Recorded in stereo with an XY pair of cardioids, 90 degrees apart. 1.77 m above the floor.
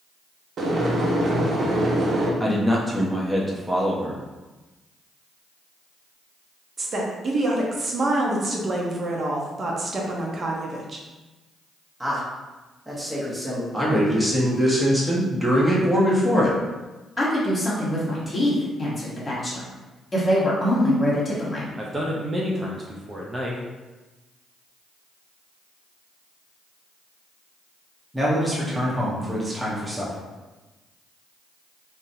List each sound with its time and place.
0.6 s boiling: 55° right, 0.9 m
2.4 s a man speaking: 10° right, 0.7 m
6.8 s a woman speaking: 45° right, 1.0 m
12.0 s a man speaking: 20° right, 1.5 m
13.7 s a man speaking: 10° right, 1.3 m
17.2 s a woman speaking: 20° left, 1.6 m
21.8 s a man speaking: 30° right, 0.6 m
28.1 s a man speaking: 10° right, 1.0 m